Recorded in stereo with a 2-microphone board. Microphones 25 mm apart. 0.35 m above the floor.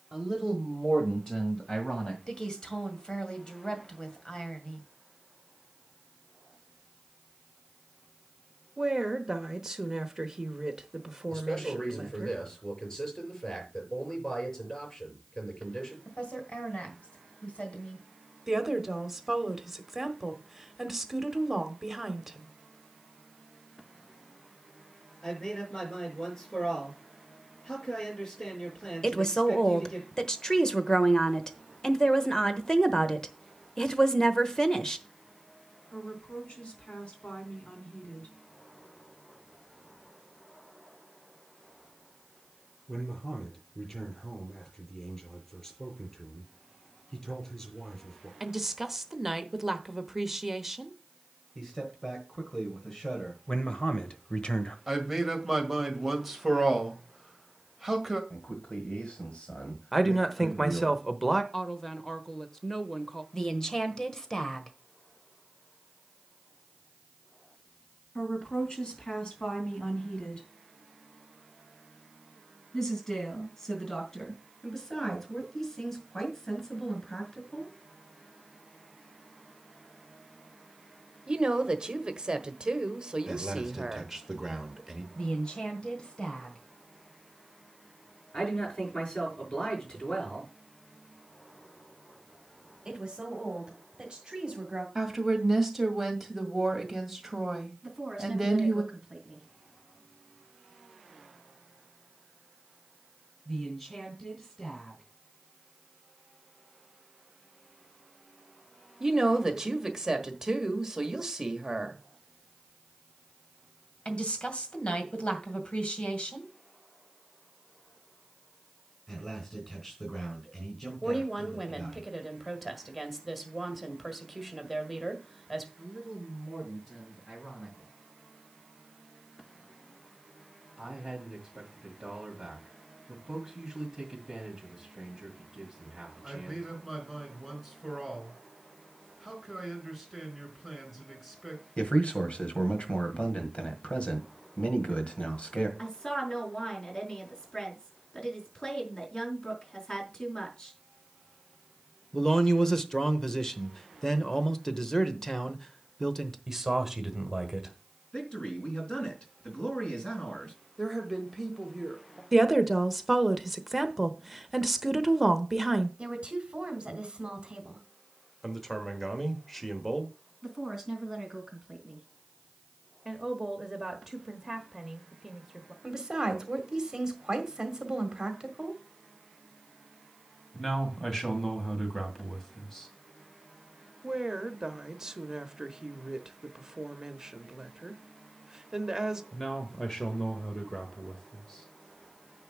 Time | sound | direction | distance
0.1 | a man speaking | centre (ahead or behind) | 1.2 m
2.3 | a woman speaking | 30° left (ahead or behind) | 2 m
8.8 | a woman speaking | 15° right (ahead or behind) | 1.0 m
11.3 | a man speaking | 35° left (ahead or behind) | 5.5 m
16.1 | a woman speaking | 60° left (ahead or behind) | 2.5 m
18.5 | a woman speaking | 5° right (ahead or behind) | 1.3 m
25.2 | a man speaking | 40° left (ahead or behind) | 5.5 m
29.0 | a woman speaking | 25° left (ahead or behind) | 0.9 m
35.9 | a woman speaking | 60° left (ahead or behind) | 3.5 m
42.9 | a man speaking | 20° left (ahead or behind) | 5.5 m
48.4 | a woman speaking | 10° right (ahead or behind) | 0.8 m
51.5 | a man speaking | 20° left (ahead or behind) | 1.8 m
53.5 | a man speaking | 45° left (ahead or behind) | 1.2 m
54.9 | a man speaking | 10° right (ahead or behind) | 1.8 m
58.3 | a man speaking | 55° left (ahead or behind) | 1.7 m
59.9 | a man speaking | 5° left (ahead or behind) | 0.9 m
61.5 | a woman speaking | 15° left (ahead or behind) | 1.0 m
63.3 | a woman speaking | 20° left (ahead or behind) | 1.2 m
68.2 | a woman speaking | 50° left (ahead or behind) | 3.5 m
72.7 | a woman speaking | 25° left (ahead or behind) | 5.5 m
74.6 | a woman speaking | 25° left (ahead or behind) | 4.5 m
81.3 | a woman speaking | 40° right (ahead or behind) | 1.1 m
83.3 | a man speaking | 5° right (ahead or behind) | 1.0 m
85.2 | a woman speaking | 30° left (ahead or behind) | 1.7 m
88.3 | a man speaking | 45° left (ahead or behind) | 6 m
92.8 | a woman speaking | 35° right (ahead or behind) | 1.9 m
95.0 | a woman speaking | 10° right (ahead or behind) | 2 m
97.8 | a woman speaking | 10° right (ahead or behind) | 2 m
103.5 | a woman speaking | 25° left (ahead or behind) | 3.5 m
109.0 | a woman speaking | 20° right (ahead or behind) | 1.5 m
114.0 | a woman speaking | 55° left (ahead or behind) | 1.9 m
119.1 | a man speaking | 25° left (ahead or behind) | 4 m
121.0 | a woman speaking | 5° left (ahead or behind) | 1.9 m
125.8 | a man speaking | 10° left (ahead or behind) | 3 m
130.8 | a man speaking | 15° right (ahead or behind) | 2.5 m
136.2 | a man speaking | centre (ahead or behind) | 3.5 m
141.8 | a man speaking | 60° left (ahead or behind) | 1.8 m
145.8 | a woman speaking | 45° left (ahead or behind) | 4.5 m
152.1 | a man speaking | 20° left (ahead or behind) | 0.8 m
156.5 | a man speaking | 15° right (ahead or behind) | 1.6 m
158.1 | a man speaking | 50° left (ahead or behind) | 3.5 m
160.8 | a woman speaking | centre (ahead or behind) | 1.6 m
162.3 | a woman speaking | 5° right (ahead or behind) | 0.9 m
166.0 | a woman speaking | 40° right (ahead or behind) | 1.7 m
168.4 | a man speaking | 10° left (ahead or behind) | 1.2 m
170.4 | a woman speaking | 5° right (ahead or behind) | 3 m
173.1 | a woman speaking | centre (ahead or behind) | 1.1 m
175.8 | a woman speaking | 30° right (ahead or behind) | 2 m
180.5 | a man speaking | 15° left (ahead or behind) | 2.5 m
184.0 | a woman speaking | 25° right (ahead or behind) | 0.9 m
189.3 | a man speaking | 25° left (ahead or behind) | 1.1 m